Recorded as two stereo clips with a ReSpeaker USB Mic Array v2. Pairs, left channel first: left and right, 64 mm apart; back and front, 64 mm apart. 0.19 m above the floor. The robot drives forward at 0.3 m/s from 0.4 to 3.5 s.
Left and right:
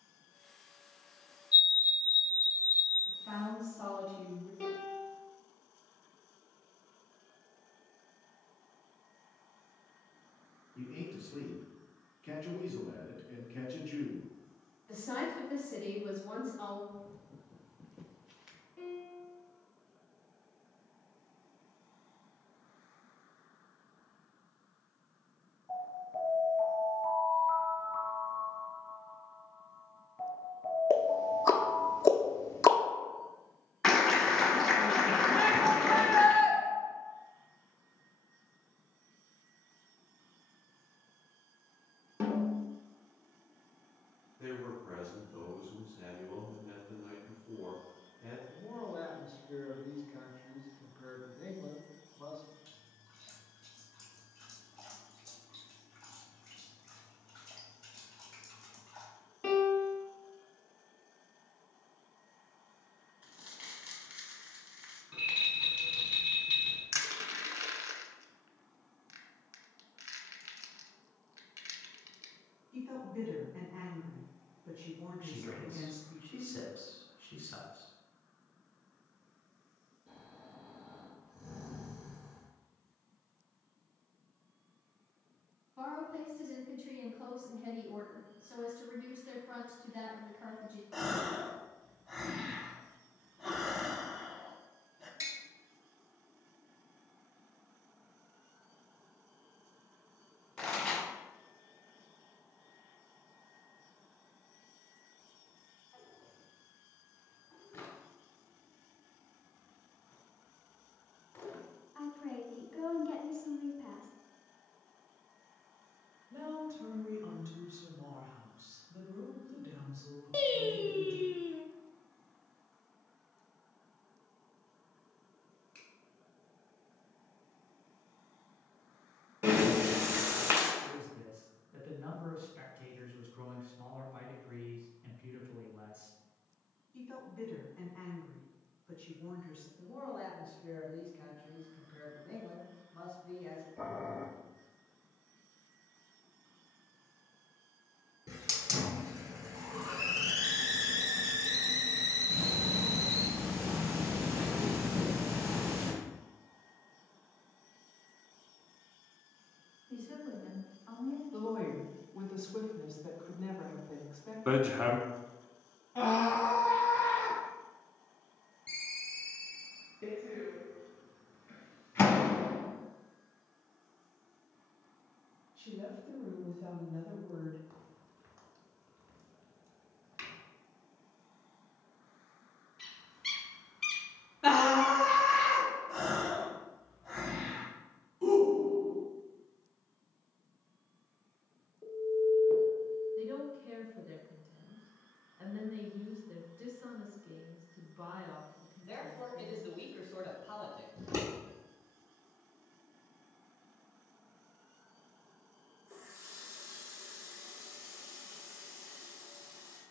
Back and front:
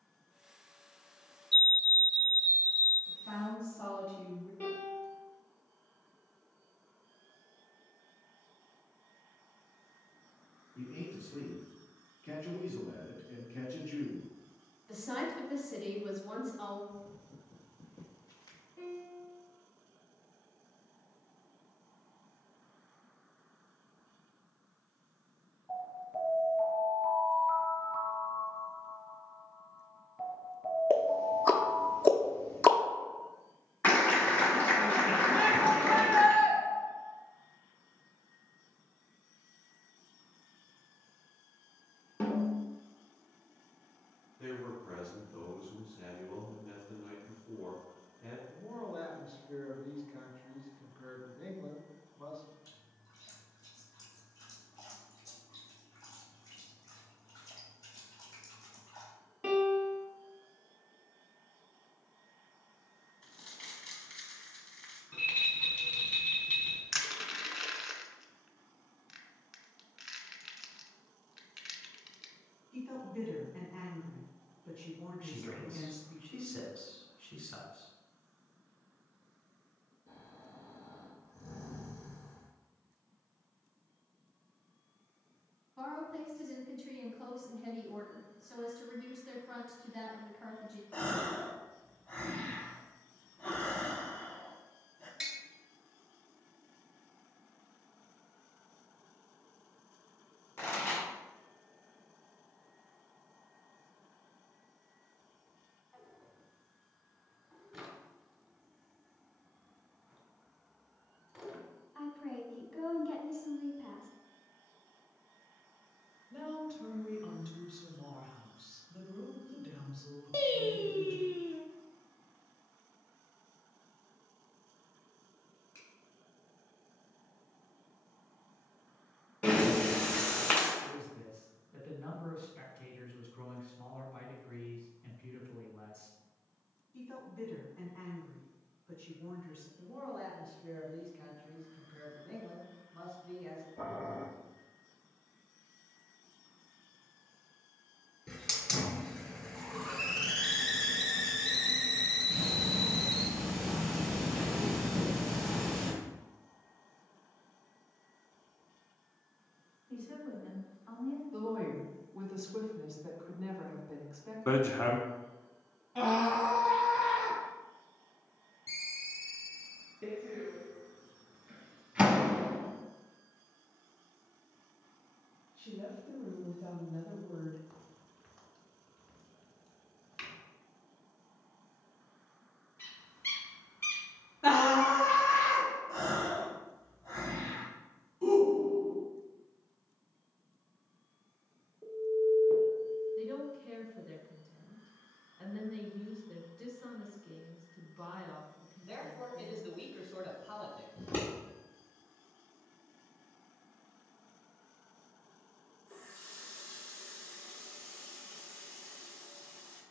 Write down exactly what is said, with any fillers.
Found solitude. You ain't asleep. Catch a weasel at it, and catch a Jew. The site of this city was once all... There were present those whom Samuel had met the night before. At the moral atmosphere of these countries compared with England must... He felt bitter and angry, but she warned she himself drinks. against speech. She sips. She sups. Varro placed his infantry in close and heavy order, so as to reduce their front to that of the Carthaginians. I pray thee, go and get me some repast. Now turn we unto Sir Marhaus, the groom of the damsel who was this, that the number of spectators was growing smaller by degrees and beautifully less. He felt bitter and angry, but she warned herself. The moral atmosphere of these countries compared with England must be as... He's Wibblingham, only a... The lawyer, with a swiftness that could never have been expected. Bedham. Take two. She left the room without another word. They don't care for their content, and then they use their dishonest games to buy off the content. Therefore, it is the weaker sort of politics.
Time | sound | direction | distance
1.5 | a fire alarm | 105° right | 1.9 m
3.1 | a woman speaking | 165° right | 1.4 m
4.6 | a piano | 165° left | 1.9 m
10.8 | a man speaking | 170° right | 1.9 m
14.9 | a woman speaking | 80° left | 1.1 m
16.9 | footsteps | 170° right | 0.7 m
18.8 | a piano | 155° left | 1.9 m
25.7 | an alarm | 70° left | 1.7 m
30.9 | ticking | 130° left | 0.7 m
33.8 | a clap | 165° left | 1.1 m
35.3 | a shout | 135° left | 1.2 m
42.2 | a snare drum | 135° right | 1.4 m
44.4 | a man speaking | 120° right | 1.9 m
48.5 | a man speaking | 130° left | 1.3 m
52.6 | a splash | 170° left | 2 m
59.4 | a piano | 50° left | 1.0 m
63.2 | crumpling | 120° right | 1.1 m
65.1 | a rattle | 140° right | 0.9 m
66.9 | crushing | 80° right | 0.5 m
72.7 | a woman speaking | 120° right | 1.3 m
75.2 | a man speaking | 125° left | 1.3 m
80.1 | snoring | 165° right | 2.0 m
85.8 | a woman speaking | 95° right | 1.5 m
90.9 | a gasp | 175° right | 0.7 m
95.2 | tapping | 85° right | 0.9 m
100.6 | a pop | 170° left | 2 m
105.9 | a drawer | 90° left | 1.0 m
112.0 | a woman speaking | 125° left | 1.0 m
116.3 | a woman speaking | 100° right | 1.6 m
120.3 | singing | 150° left | 0.6 m
125.8 | a finger snap | 160° left | 1.7 m
129.4 | breathing | 120° right | 1.2 m
130.8 | a man speaking | 130° right | 1.5 m
136.9 | a woman speaking | 145° left | 2.0 m
139.8 | a man speaking | 125° left | 1.6 m
143.8 | boiling | 160° right | 1.5 m
148.3 | a hiss | 100° right | 0.9 m
152.3 | ticking | 100° right | 2 m
159.9 | a woman speaking | 140° left | 1.6 m
161.3 | a woman speaking | 70° left | 1.1 m
164.5 | hammering | 145° right | 0.5 m
165.9 | a scream | 100° left | 1.6 m
168.7 | a ringtone | 160° left | 2.0 m
170.0 | a door slam | 70° left | 1.4 m
175.6 | a woman speaking | 155° right | 1.8 m
177.7 | a crack | 100° right | 1.3 m
182.8 | a bird | 170° left | 1.1 m
184.4 | a scream | 175° left | 1.9 m
185.9 | a gasp | straight behind | 1.9 m
188.2 | a shout | 150° right | 1.0 m
191.8 | an alarm | 150° right | 1.0 m
193.2 | a woman speaking | 105° right | 1.2 m
198.8 | a man speaking | 125° left | 1.7 m
201.0 | scissors | 120° right | 1.1 m
205.9 | a running tap | 125° right | 1.6 m